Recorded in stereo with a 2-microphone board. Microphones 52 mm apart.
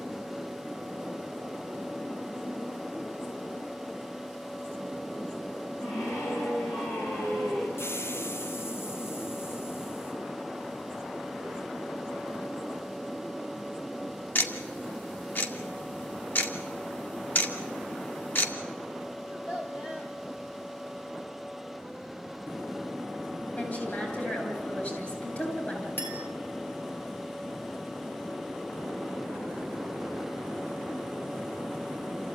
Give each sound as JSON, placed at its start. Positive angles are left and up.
{"t": 5.8, "sound": "a scream", "side_deg": 85, "distance_m": 7.0}
{"t": 7.8, "sound": "a hiss", "side_deg": 55, "distance_m": 2.5}
{"t": 14.3, "sound": "ticking", "side_deg": 45, "distance_m": 1.9}
{"t": 19.2, "sound": "a child speaking", "side_deg": 40, "distance_m": 2.5}
{"t": 23.6, "sound": "a woman speaking", "side_deg": 35, "distance_m": 9.0}
{"t": 26.0, "sound": "a clink", "side_deg": 45, "distance_m": 4.0}